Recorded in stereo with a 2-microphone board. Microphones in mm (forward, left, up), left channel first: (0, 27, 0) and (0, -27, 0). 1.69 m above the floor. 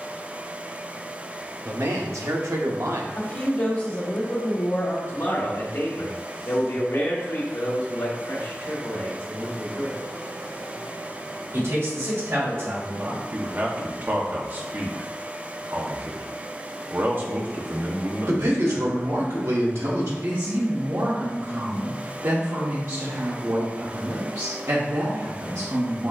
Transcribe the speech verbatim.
But man, his hair triggered mine. A few doses of liquid reward are tomorrow at daybreak. There will be a rare treat for those who like fresh turtle eggs and liquid grilled. He takes the six tablets out of the box. You have to talk out speak, honestly, or else most of them will know. The pigs are remarkably intelligent. It's even more uncommon than for pigs to have white upper lips. And that happens when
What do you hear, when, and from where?
1.6 s a man speaking: 75° right (ahead or behind), 1.1 m; by 3.0 s 60° right (ahead or behind), 0.8 m
3.1 s a woman speaking: 65° left (ahead or behind), 1.5 m
5.1 s a man speaking: 80° left, 1.3 m
11.5 s a man speaking: 65° right (ahead or behind), 2 m
13.3 s a man speaking: 40° right (ahead or behind), 1.0 m
18.3 s a man speaking: 80° right, 1.6 m
20.2 s a woman speaking: 70° right (ahead or behind), 1.1 m